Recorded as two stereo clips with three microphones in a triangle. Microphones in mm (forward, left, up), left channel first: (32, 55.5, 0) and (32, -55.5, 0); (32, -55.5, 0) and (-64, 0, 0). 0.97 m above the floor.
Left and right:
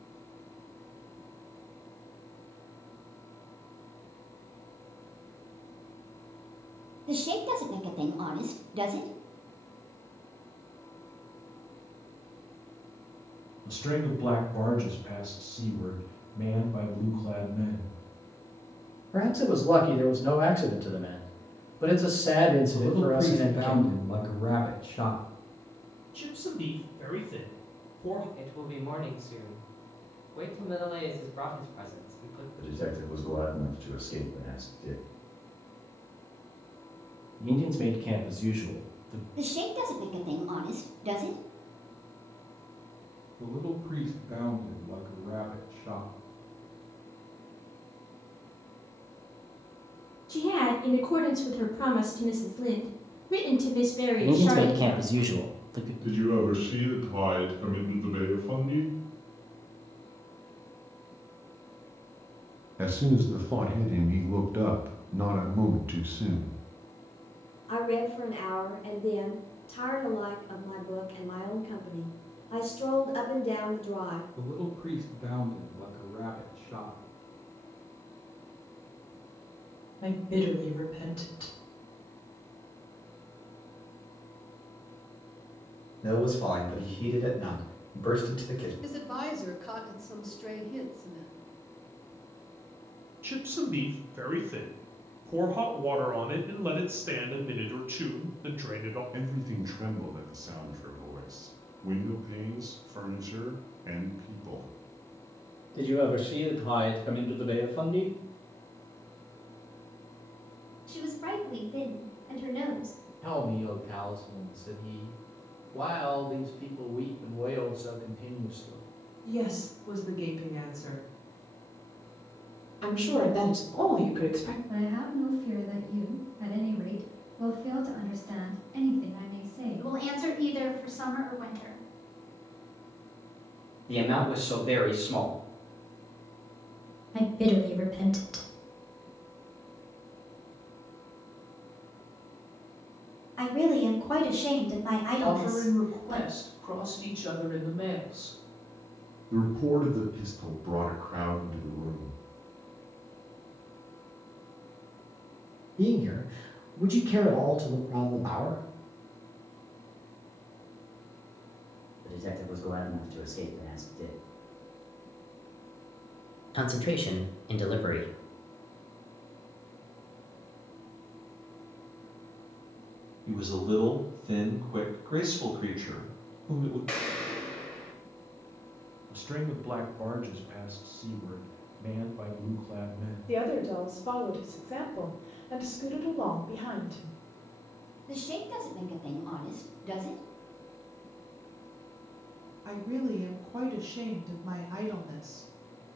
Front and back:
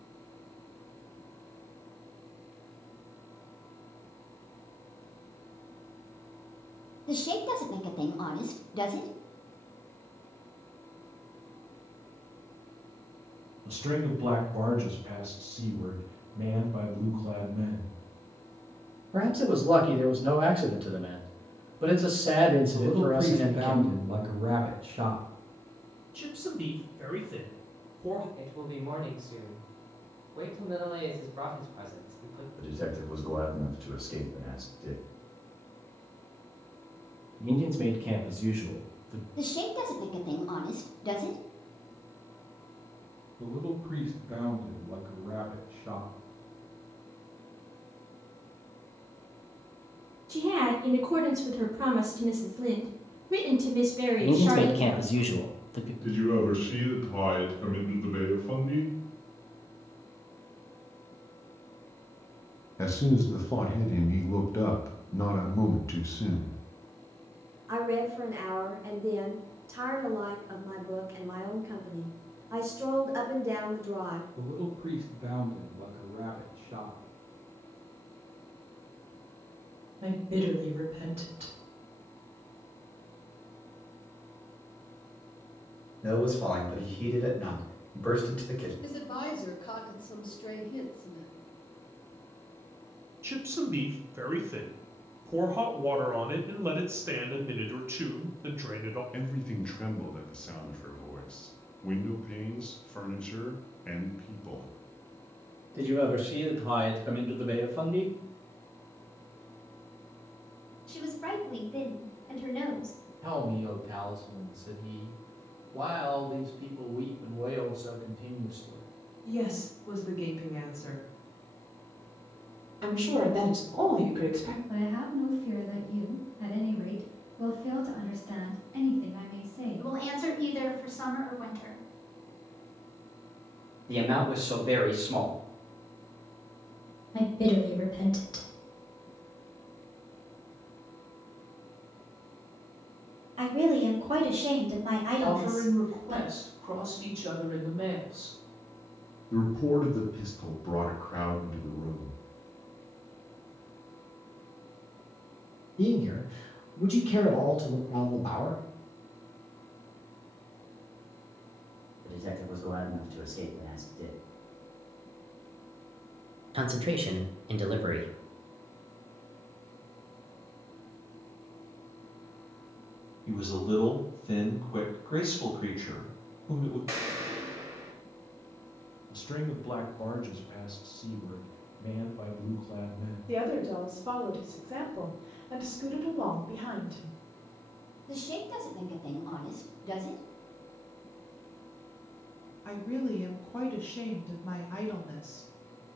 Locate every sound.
7.1 s a woman speaking: 70° right, 0.6 m
13.7 s a man speaking: 135° left, 1.1 m
19.1 s a man speaking: 150° left, 1.0 m
22.7 s a man speaking: 125° left, 0.9 m
26.1 s a man speaking: 75° left, 0.8 m
28.4 s a man speaking: 105° left, 1.0 m
32.6 s a man speaking: 60° left, 1.2 m
37.4 s a man speaking: 160° right, 0.6 m
39.4 s a woman speaking: 80° right, 0.7 m
43.4 s a man speaking: 140° right, 0.9 m
50.3 s a woman speaking: 115° left, 0.5 m
54.2 s a man speaking: 35° right, 0.5 m
56.0 s a man speaking: 95° right, 1.2 m
62.8 s a man speaking: 45° right, 0.6 m
67.7 s a woman speaking: 85° left, 0.8 m
74.3 s a man speaking: straight behind, 1.8 m
80.0 s a woman speaking: 125° left, 1.4 m
86.0 s a man speaking: 45° left, 1.6 m
88.8 s a woman speaking: 5° left, 0.7 m
93.2 s a man speaking: 150° right, 0.6 m
99.1 s a man speaking: 105° right, 0.6 m
105.7 s a man speaking: 90° left, 0.9 m
110.9 s a woman speaking: 50° left, 1.6 m
113.2 s a man speaking: 160° left, 0.8 m
119.2 s a woman speaking: 30° left, 1.0 m
122.8 s a woman speaking: 95° left, 1.8 m
124.7 s a woman speaking: 155° right, 1.1 m
129.8 s a woman speaking: 35° left, 1.4 m
133.9 s a man speaking: 95° left, 1.8 m
137.1 s a woman speaking: straight ahead, 1.0 m
143.4 s a woman speaking: 150° left, 1.5 m
145.2 s a woman speaking: 130° left, 2.0 m
149.3 s a man speaking: 70° right, 0.7 m
155.8 s a man speaking: 20° right, 0.8 m
162.0 s a man speaking: 150° left, 1.5 m
166.5 s a man speaking: 120° left, 0.6 m
173.3 s a man speaking: 55° right, 1.1 m
176.9 s an explosion: 160° left, 0.8 m
179.1 s a man speaking: 25° right, 0.6 m
183.3 s a woman speaking: 110° left, 1.8 m
188.1 s a woman speaking: 15° left, 0.8 m
192.7 s a woman speaking: 80° right, 0.6 m